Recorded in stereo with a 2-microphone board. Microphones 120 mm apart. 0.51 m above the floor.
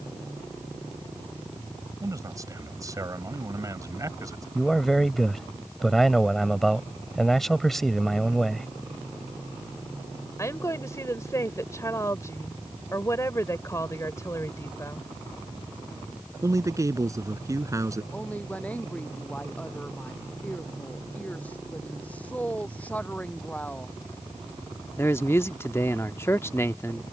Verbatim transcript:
One does not stand on ceremony when a man's neck is its... You are very good, but I know what I'm about, and I shall proceed in my own way. I am going to see them safe at Chalalji, or whatever they call the artillery depot. Only the gables of a few houses. Only when angry do I utter my fearful, ear-splitting, soul-shuddering growl. There is music today in our church, Nathan.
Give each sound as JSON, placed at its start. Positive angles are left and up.
{"t": 2.0, "sound": "a man speaking", "side_deg": -25}
{"t": 4.5, "sound": "a man speaking", "side_deg": 0}
{"t": 10.4, "sound": "a woman speaking", "side_deg": 25}
{"t": 16.4, "sound": "a man speaking", "side_deg": -25}
{"t": 18.1, "sound": "a woman speaking", "side_deg": 10}
{"t": 25.0, "sound": "a man speaking", "side_deg": 20}